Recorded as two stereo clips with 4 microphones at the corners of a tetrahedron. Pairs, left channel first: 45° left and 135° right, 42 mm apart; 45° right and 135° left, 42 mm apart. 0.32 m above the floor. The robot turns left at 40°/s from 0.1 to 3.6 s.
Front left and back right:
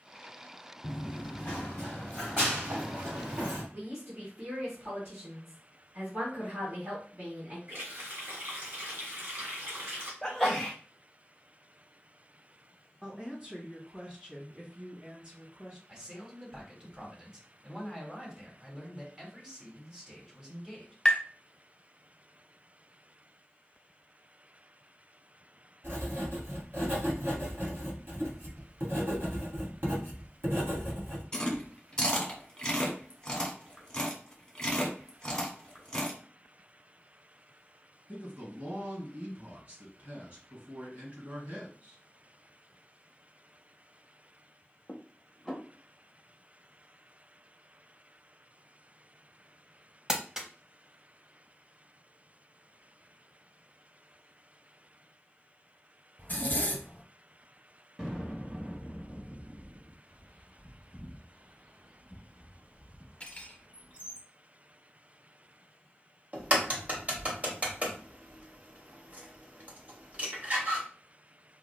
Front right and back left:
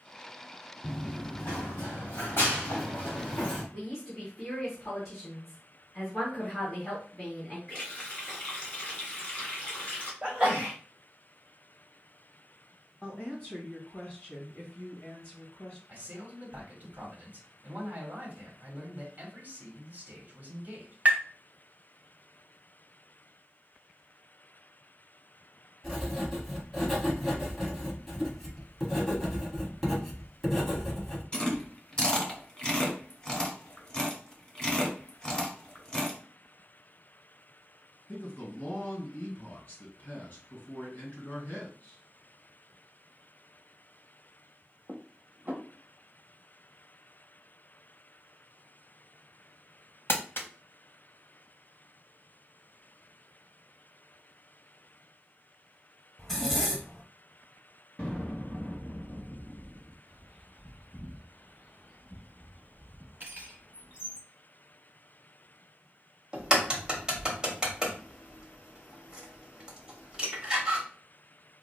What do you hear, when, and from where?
0.8 s running footsteps: 25° left, 1.7 m; by 3.6 s 120° right, 3 m
3.7 s a woman speaking: 130° right, 2 m
7.7 s a running tap: 105° right, 1.7 m
10.2 s a sneeze: 145° left, 1.6 m
13.0 s a woman speaking: 85° right, 1.6 m
15.9 s a man speaking: 160° left, 1.4 m
21.1 s tapping: 115° left, 0.7 m
25.8 s writing: 135° right, 1.4 m
31.3 s chewing: 5° right, 1.1 m
38.1 s a man speaking: 95° right, 2 m
44.9 s dishes clattering: 140° left, 0.8 m
50.1 s crumpling: 55° right, 0.8 m
56.2 s a zipper: 50° left, 1.1 m
58.0 s an explosion: 75° right, 1.8 m
60.1 s a bird: 175° left, 0.9 m
63.2 s cutlery clinking: 105° left, 1.0 m
66.3 s a crack: 165° right, 1.2 m